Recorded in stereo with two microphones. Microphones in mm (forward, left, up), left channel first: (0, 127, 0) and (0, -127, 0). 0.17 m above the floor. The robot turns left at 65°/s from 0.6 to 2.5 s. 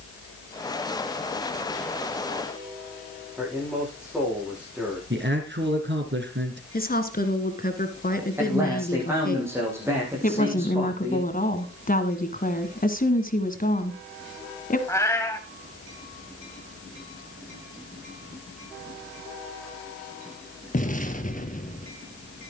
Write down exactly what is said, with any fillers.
Her inmost soul was stirred. The actual accomplishment. His hospital would cover quite a good At last they found themselves back at the It same wasn't remarkable at all, Dolly declared, as soon as he was gone. It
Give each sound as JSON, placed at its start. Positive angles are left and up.
{"t": 3.4, "sound": "a man speaking", "side_deg": -5, "distance_m": 10.0}
{"t": 5.1, "sound": "a man speaking", "side_deg": -45, "distance_m": 3.0}
{"t": 6.7, "sound": "a woman speaking", "side_deg": 35, "distance_m": 1.9}
{"t": 8.4, "sound": "a man speaking", "side_deg": -10, "distance_m": 8.0}
{"t": 10.2, "sound": "a woman speaking", "side_deg": 35, "distance_m": 1.6}
{"t": 14.9, "sound": "a cat meowing", "side_deg": 10, "distance_m": 2.5}
{"t": 20.7, "sound": "an explosion", "side_deg": 30, "distance_m": 1.3}